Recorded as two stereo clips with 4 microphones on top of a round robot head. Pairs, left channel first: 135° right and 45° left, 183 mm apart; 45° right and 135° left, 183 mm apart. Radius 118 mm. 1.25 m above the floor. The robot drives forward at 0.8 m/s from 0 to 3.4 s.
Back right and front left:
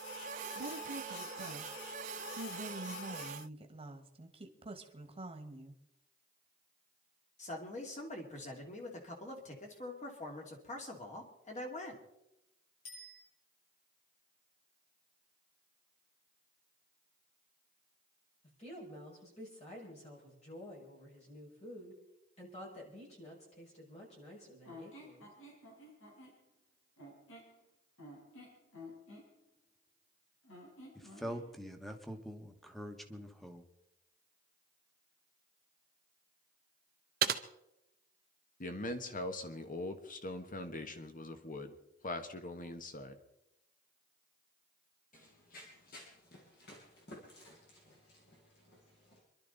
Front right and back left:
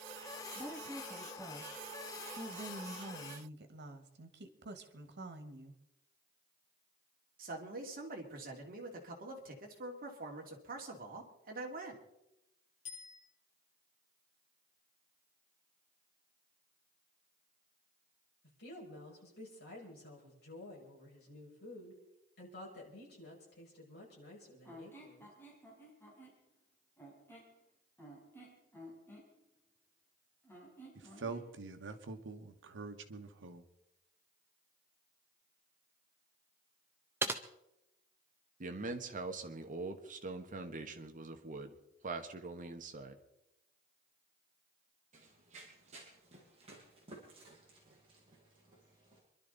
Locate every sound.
0.6 s a woman speaking: 40° left, 2.5 m; by 5.8 s 110° left, 1.5 m
7.4 s a man speaking: 175° left, 2.5 m
12.8 s a bicycle bell: 100° right, 7.5 m
18.4 s a woman speaking: 80° right, 6 m
24.6 s a squeak: 125° right, 5 m
30.9 s a man speaking: 140° left, 1.4 m
37.2 s typing on a keyboard: 60° left, 0.5 m
38.6 s a man speaking: straight behind, 1.4 m
45.1 s running footsteps: straight behind, 3 m; by 49.2 s 160° right, 5 m